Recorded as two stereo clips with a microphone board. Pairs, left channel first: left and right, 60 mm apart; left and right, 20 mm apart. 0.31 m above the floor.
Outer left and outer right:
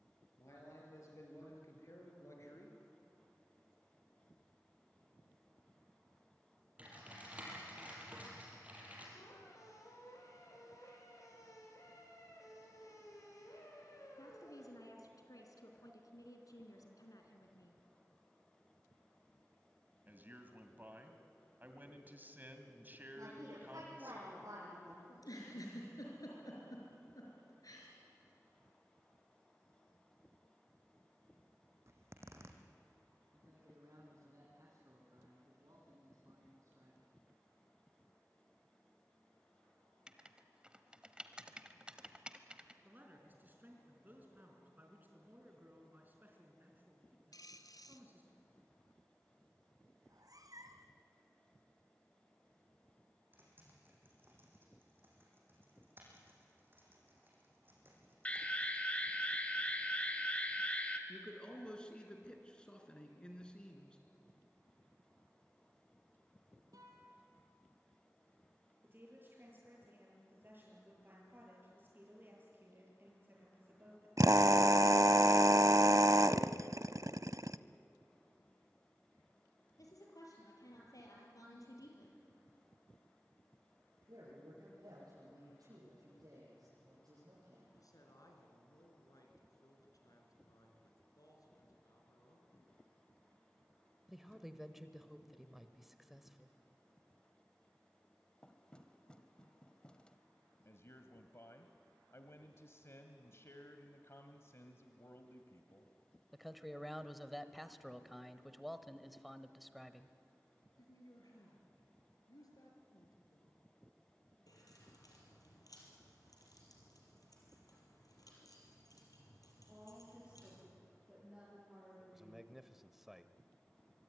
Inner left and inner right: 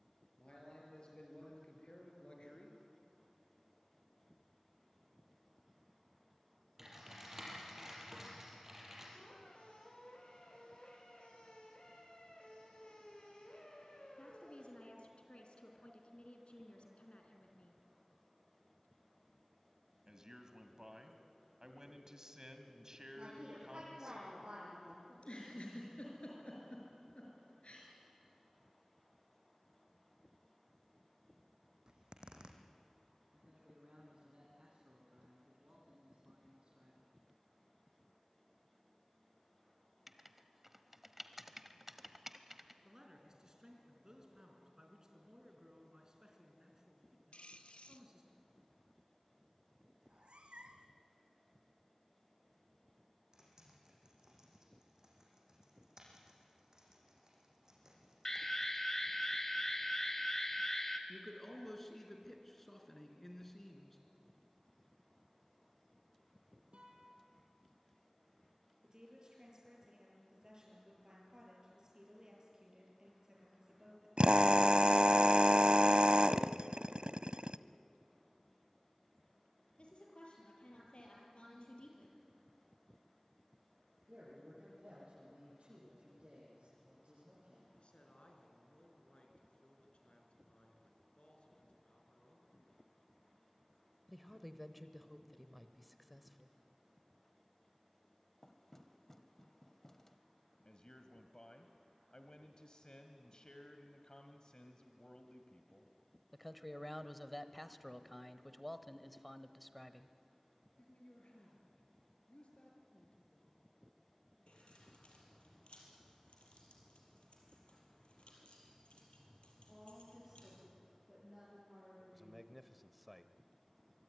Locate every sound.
0.4 s a man speaking: 50° left (ahead or behind), 7.5 m; by 2.8 s 55° left (ahead or behind), 5.5 m
6.8 s typing on a keyboard: 25° right (ahead or behind), 6.5 m
9.2 s a squeak: 65° left (ahead or behind), 8.5 m
14.2 s a woman speaking: 70° left (ahead or behind), 4 m
20.1 s a man speaking: 30° right (ahead or behind), 2.5 m
23.2 s a woman speaking: 70° right (ahead or behind), 6.5 m
25.1 s a giggle: 75° left (ahead or behind), 5.5 m
31.9 s a zipper: 50° right (ahead or behind), 2.5 m
33.3 s a man speaking: 60° right (ahead or behind), 3.5 m
40.1 s writing: 15° right (ahead or behind), 1.2 m
42.9 s a man speaking: 30° right (ahead or behind), 4.5 m
47.3 s a dropped coin: 85° left, 1.2 m
50.0 s a cat meowing: 70° right (ahead or behind), 1.6 m
53.3 s typing on a keyboard: 35° right (ahead or behind), 5.5 m
58.2 s an alarm: 20° left (ahead or behind), 2 m
61.1 s a man speaking: 15° left (ahead or behind), 3.5 m
66.7 s a guitar: 75° right (ahead or behind), 5 m
68.8 s a woman speaking: 35° right (ahead or behind), 8.5 m
74.2 s a drill: 70° right (ahead or behind), 0.6 m
79.8 s a woman speaking: 65° left (ahead or behind), 7 m
84.1 s a man speaking: 85° right, 9 m
87.7 s a man speaking: 70° left (ahead or behind), 4.5 m
94.1 s a woman speaking: 5° right (ahead or behind), 1.3 m
98.4 s knocking: 15° left (ahead or behind), 1.4 m
100.7 s a man speaking: 50° left (ahead or behind), 1.3 m
106.3 s a man speaking: centre (ahead or behind), 1.0 m
110.8 s a woman speaking: 75° left (ahead or behind), 6 m
114.5 s keys jangling: 75° left (ahead or behind), 5.5 m
119.7 s a woman speaking: 15° right (ahead or behind), 7 m
122.0 s a man speaking: 5° right (ahead or behind), 0.9 m